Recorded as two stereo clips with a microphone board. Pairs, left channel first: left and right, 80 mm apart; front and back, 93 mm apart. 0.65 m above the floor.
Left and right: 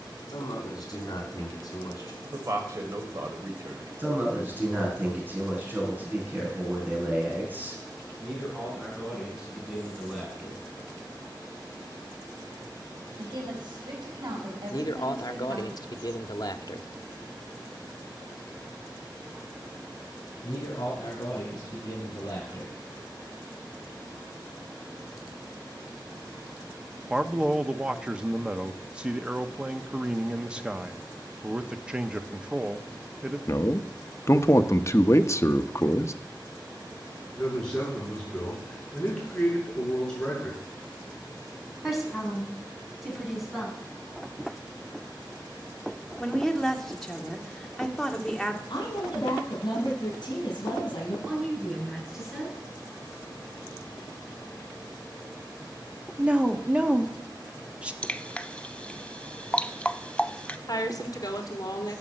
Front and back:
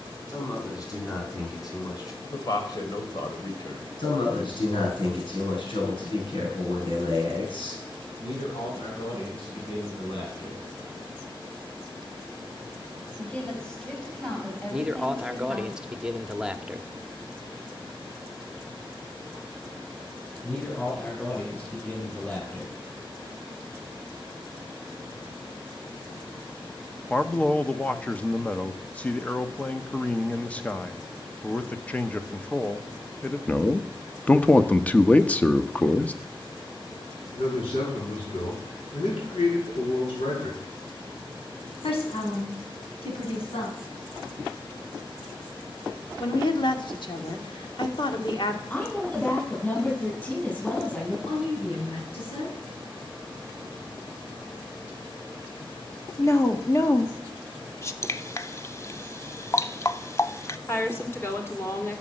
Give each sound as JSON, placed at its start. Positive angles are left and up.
{"t": 0.3, "sound": "a man speaking", "azimuth_deg": 45, "distance_m": 5.0}
{"t": 2.2, "sound": "a man speaking", "azimuth_deg": -40, "distance_m": 3.0}
{"t": 4.0, "sound": "a man speaking", "azimuth_deg": -25, "distance_m": 5.5}
{"t": 8.2, "sound": "a man speaking", "azimuth_deg": -10, "distance_m": 6.0}
{"t": 13.2, "sound": "a woman speaking", "azimuth_deg": -80, "distance_m": 4.5}
{"t": 14.7, "sound": "a man speaking", "azimuth_deg": 100, "distance_m": 1.0}
{"t": 20.4, "sound": "a man speaking", "azimuth_deg": 65, "distance_m": 6.0}
{"t": 27.1, "sound": "a man speaking", "azimuth_deg": -40, "distance_m": 0.7}
{"t": 33.5, "sound": "a man speaking", "azimuth_deg": 65, "distance_m": 0.8}
{"t": 37.3, "sound": "a man speaking", "azimuth_deg": 10, "distance_m": 7.5}
{"t": 41.8, "sound": "a woman speaking", "azimuth_deg": 0, "distance_m": 5.0}
{"t": 46.2, "sound": "a woman speaking", "azimuth_deg": 5, "distance_m": 1.7}
{"t": 48.7, "sound": "a woman speaking", "azimuth_deg": 70, "distance_m": 6.5}
{"t": 51.3, "sound": "a woman speaking", "azimuth_deg": -5, "distance_m": 6.5}
{"t": 56.2, "sound": "a woman speaking", "azimuth_deg": -25, "distance_m": 1.1}
{"t": 58.0, "sound": "dripping", "azimuth_deg": 25, "distance_m": 0.5}
{"t": 60.7, "sound": "a woman speaking", "azimuth_deg": 60, "distance_m": 2.0}